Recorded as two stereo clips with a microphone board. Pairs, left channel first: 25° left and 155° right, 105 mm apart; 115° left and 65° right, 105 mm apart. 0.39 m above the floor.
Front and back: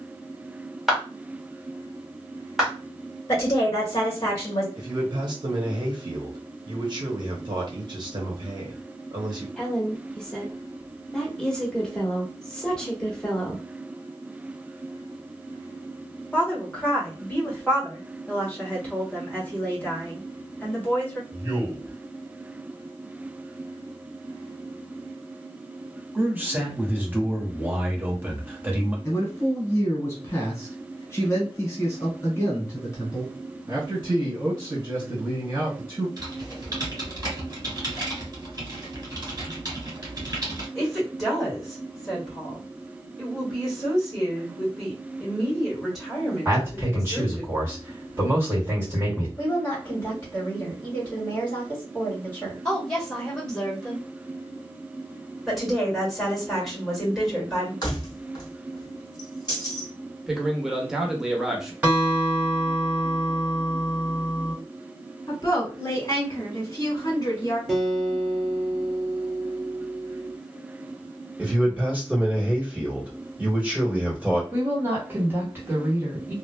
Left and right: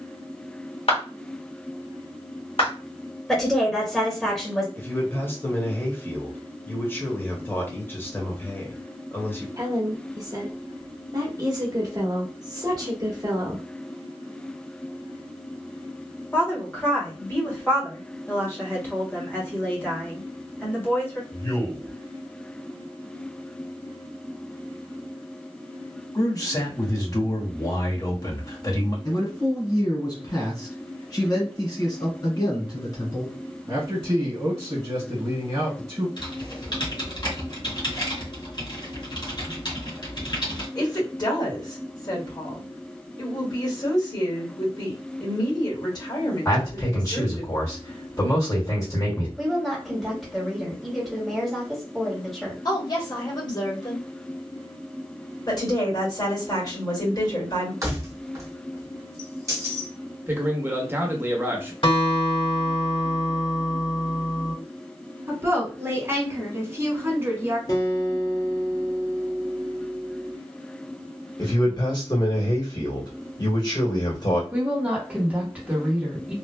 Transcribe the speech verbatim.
But today that satisfaction was... If you had passed them in a hayfield, you would surely have thought each a stem of hay, unless you... Ellen, he said, that is a good fellow. Such a good fellow. Father will cry. Be with father, Elisha had told them as he lay dying. And the boys were... Yo. Scrooge sat with his door wide open, that he might... And when a full year was past, she led Theseus up again to the temple. After tea, Oates suggested leading out the two... If it does, said Paul, it will be associated with the immediate retirement... I have to pick and choose, of course, but mostly things to make me... We will not conduct the reader either to the mayor's office or to the church. Oh, yes, I have observed them. But today that satisfaction was embittered by... Pickering would undoubtedly arrive. A boat lay anchored a few hundred yards... If you had passed them in a hayfield, you would surely have thought... We will not conduct the reader...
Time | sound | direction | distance
0.9 | a clap | 115° left | 1.5 m
3.3 | a woman speaking | 20° left | 1.0 m
4.8 | a man speaking | 175° left | 1.2 m
9.6 | a woman speaking | 55° right | 1.0 m
16.3 | a woman speaking | 75° left | 1.2 m
21.3 | a man speaking | 160° left | 1.6 m
26.1 | a man speaking | 140° left | 1.1 m
29.1 | a man speaking | 75° left | 1.3 m
33.7 | a man speaking | 110° right | 1.4 m
36.2 | typing on a keyboard | 150° left | 2 m
40.8 | a woman speaking | 110° left | 1.7 m
46.5 | a man speaking | 150° left | 1.7 m
49.4 | a woman speaking | 20° left | 1.4 m
52.6 | a woman speaking | 105° left | 1.5 m
55.5 | a woman speaking | 115° left | 1.7 m
57.8 | keys jangling | 20° right | 1.2 m
60.3 | a man speaking | 75° right | 0.8 m
61.8 | a guitar | 130° left | 2.0 m
65.3 | a woman speaking | 15° right | 1.4 m
67.7 | a guitar | 110° left | 1.2 m
71.4 | a man speaking | 130° left | 2 m
74.5 | a woman speaking | 130° right | 1.1 m